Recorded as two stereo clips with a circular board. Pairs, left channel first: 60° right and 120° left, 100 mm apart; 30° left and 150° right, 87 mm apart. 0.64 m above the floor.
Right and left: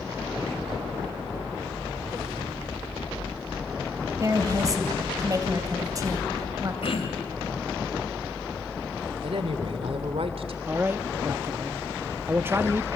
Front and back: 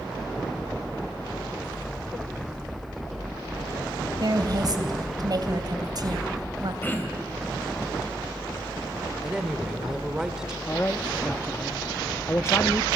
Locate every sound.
4.2 s a woman speaking: 175° left, 2.5 m
6.8 s throat clearing: 40° right, 3 m
9.2 s a woman speaking: 130° left, 1.8 m
10.7 s a man speaking: 70° left, 0.6 m